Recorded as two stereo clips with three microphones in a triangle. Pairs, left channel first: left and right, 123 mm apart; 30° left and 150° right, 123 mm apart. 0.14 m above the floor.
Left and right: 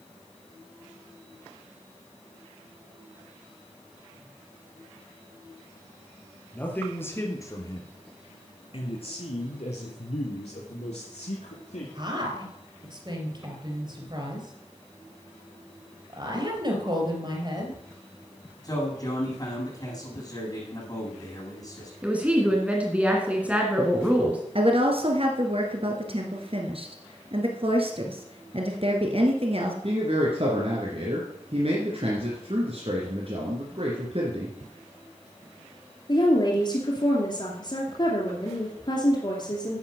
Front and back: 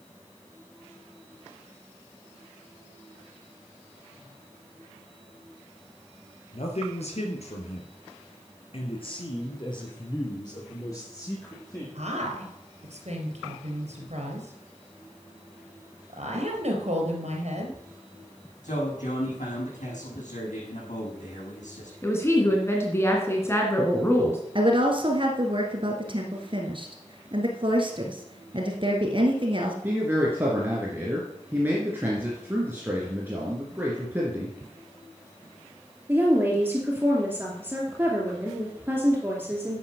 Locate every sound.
6.5 s a man speaking: 15° left, 3 m; by 11.8 s 95° left, 4.5 m
11.9 s a woman speaking: 135° right, 3.5 m
18.6 s a man speaking: 30° left, 7.5 m
22.0 s a woman speaking: 20° right, 1.9 m
24.6 s a woman speaking: 115° right, 1.8 m
29.8 s a man speaking: 80° right, 2.5 m
36.1 s a woman speaking: 140° left, 2.5 m